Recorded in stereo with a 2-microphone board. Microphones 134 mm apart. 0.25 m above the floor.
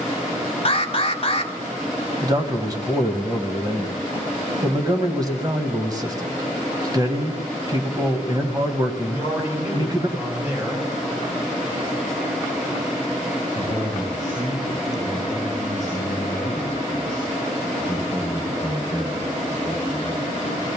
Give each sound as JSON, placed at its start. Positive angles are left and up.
{"t": 0.7, "sound": "an alarm", "side_deg": 45, "distance_m": 0.9}
{"t": 2.2, "sound": "a man speaking", "side_deg": -30, "distance_m": 1.2}
{"t": 9.1, "sound": "a man speaking", "side_deg": -30, "distance_m": 5.0}
{"t": 13.5, "sound": "a man speaking", "side_deg": -30, "distance_m": 6.5}